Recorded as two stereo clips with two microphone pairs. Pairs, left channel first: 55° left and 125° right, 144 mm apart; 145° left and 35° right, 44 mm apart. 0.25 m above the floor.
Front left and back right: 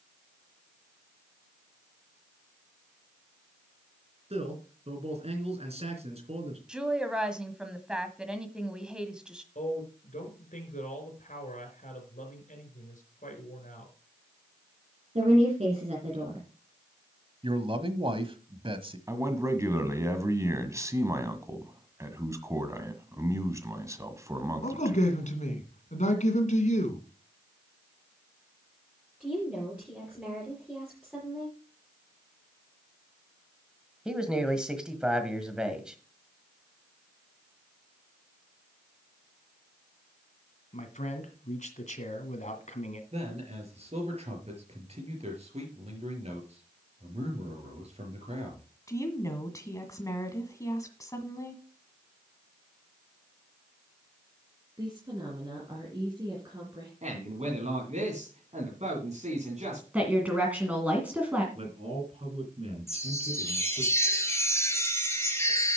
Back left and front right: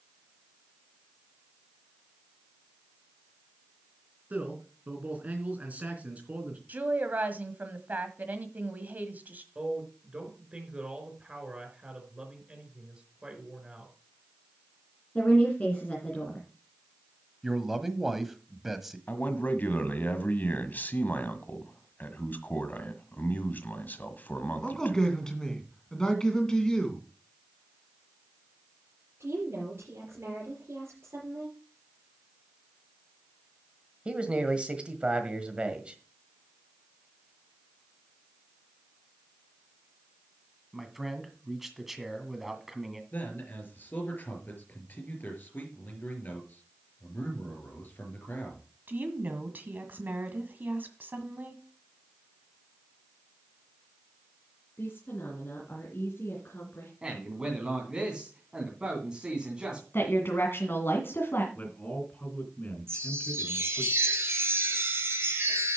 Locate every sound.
4.3 s a man speaking: 90° right, 3 m
6.7 s a woman speaking: 45° right, 1.5 m
9.6 s a man speaking: 30° left, 4.5 m
15.2 s a woman speaking: 165° right, 2.5 m
17.4 s a man speaking: 115° right, 1.2 m
19.1 s a man speaking: 170° left, 1.5 m
24.6 s a man speaking: 70° left, 2.5 m
29.2 s a woman speaking: 45° right, 5.5 m
34.0 s a man speaking: 50° right, 1.5 m
40.7 s a man speaking: 45° left, 1.9 m
43.1 s a man speaking: 170° right, 4 m
48.9 s a woman speaking: 10° right, 1.7 m
54.8 s a woman speaking: 175° left, 3 m
57.0 s a man speaking: 105° right, 2.5 m
59.9 s a woman speaking: 155° left, 2 m
61.5 s a man speaking: 170° right, 3 m
62.9 s a chime: 20° right, 2.5 m